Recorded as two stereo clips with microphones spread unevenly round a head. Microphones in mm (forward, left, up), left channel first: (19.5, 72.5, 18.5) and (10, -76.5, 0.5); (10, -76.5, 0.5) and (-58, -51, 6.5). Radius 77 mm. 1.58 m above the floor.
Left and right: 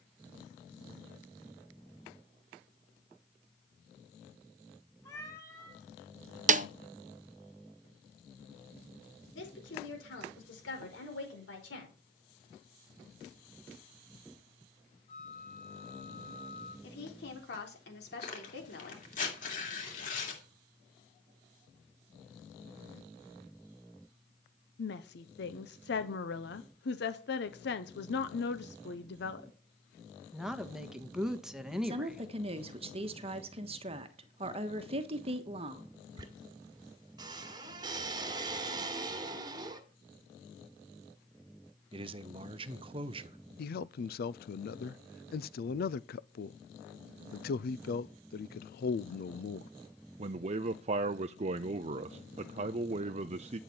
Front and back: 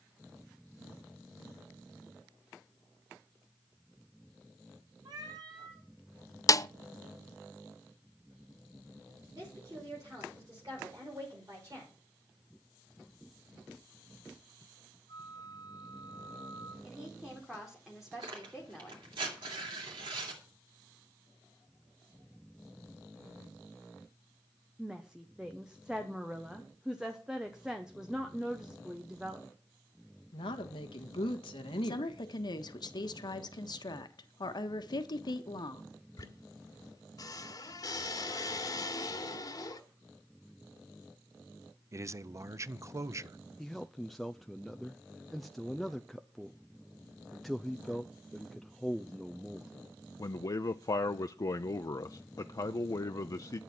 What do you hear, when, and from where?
5.0 s a cat meowing: 155° left, 1.8 m
6.5 s a snare drum: 55° right, 0.6 m
9.3 s a woman speaking: 90° left, 5 m
15.1 s a flute: 45° left, 8 m
16.8 s a woman speaking: 70° left, 3.5 m
18.2 s tearing paper: 125° left, 3 m
24.8 s a woman speaking: 70° left, 1.0 m
30.3 s a woman speaking: 5° right, 1.4 m
31.8 s a woman speaking: 40° right, 1.3 m
36.2 s a squeak: 30° right, 1.7 m
41.9 s a man speaking: 150° right, 0.7 m
43.6 s a man speaking: 65° left, 0.5 m
50.2 s a man speaking: 55° right, 0.5 m